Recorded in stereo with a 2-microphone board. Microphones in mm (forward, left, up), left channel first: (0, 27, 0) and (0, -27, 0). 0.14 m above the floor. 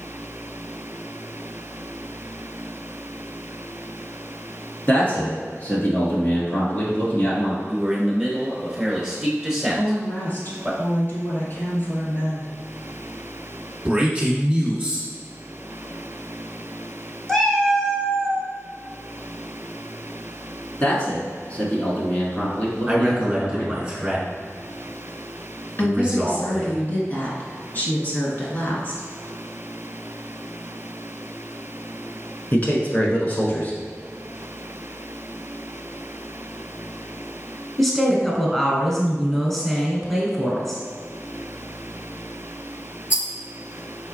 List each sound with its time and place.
4.9 s a man speaking: 30° left (ahead or behind), 1.8 m
7.7 s a man speaking: 10° right (ahead or behind), 1.6 m
9.7 s a woman speaking: 35° left (ahead or behind), 1.9 m
13.8 s a man speaking: 25° right (ahead or behind), 1.5 m
17.3 s a cat meowing: 5° left (ahead or behind), 1.0 m
20.8 s a man speaking: 25° left (ahead or behind), 1.3 m
22.9 s a man speaking: 25° right (ahead or behind), 1.3 m
25.8 s a woman speaking: 40° left (ahead or behind), 1.5 m
32.5 s a man speaking: 35° left (ahead or behind), 1.2 m
37.8 s a woman speaking: centre (ahead or behind), 1.1 m
43.1 s a rattle: 30° right (ahead or behind), 1.1 m